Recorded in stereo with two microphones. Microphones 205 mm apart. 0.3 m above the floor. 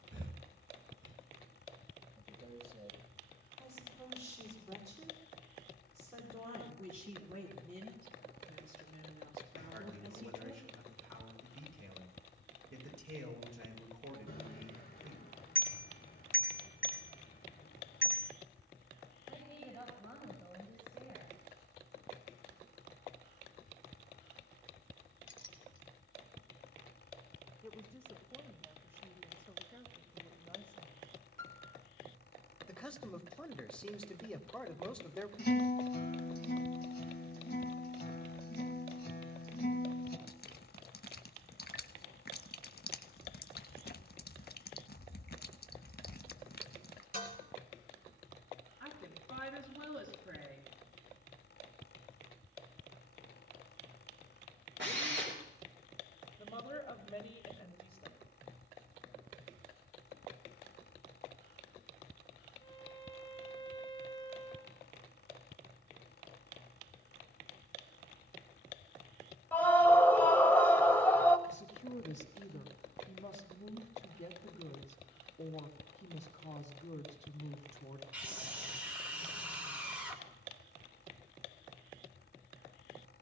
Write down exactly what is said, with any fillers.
The girl said, I suppose she's wretched? So blind, wait, she, wait a minute, Master Menelaus growled as he told me. Of the power of detailing, yet the tale which I have recorded remained complete. I gave it up long ago in despair. It was disappointing after shooting until the character created nicely. The custom of plunder seems to be a part of most of their... I can fight as well as pray. The mother of many an empty stomach. Is either he must move to get the goods, or he must cause goods to move toward him.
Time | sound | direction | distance
0.1 | breathing | 70° right (ahead or behind) | 1.6 m
2.2 | a man speaking | 30° right (ahead or behind) | 1.9 m
3.6 | a woman speaking | 15° right (ahead or behind) | 8 m
6.4 | a woman speaking | 45° right (ahead or behind) | 4.5 m
9.5 | a man speaking | 75° right (ahead or behind) | 6.5 m
14.3 | a bicycle bell | 50° left (ahead or behind) | 2.5 m
19.3 | a woman speaking | 15° right (ahead or behind) | 8.5 m
25.3 | a clink | 65° left (ahead or behind) | 1.4 m
27.6 | a woman speaking | 10° right (ahead or behind) | 1.6 m
31.4 | a piano | 75° right (ahead or behind) | 0.6 m
32.7 | a man speaking | 5° left (ahead or behind) | 1.0 m
35.4 | a guitar | 45° left (ahead or behind) | 2 m
40.3 | dripping | 50° left (ahead or behind) | 0.5 m
47.1 | dishes clattering | 45° right (ahead or behind) | 2.5 m
48.8 | a woman speaking | 70° right (ahead or behind) | 4 m
54.8 | a drill | 70° right (ahead or behind) | 5 m
56.4 | a woman speaking | 25° left (ahead or behind) | 1.6 m
62.6 | a violin | 25° left (ahead or behind) | 4 m
69.5 | a scream | 10° left (ahead or behind) | 1.1 m
71.5 | a woman speaking | 35° left (ahead or behind) | 1.9 m
78.1 | a scream | 5° right (ahead or behind) | 3.5 m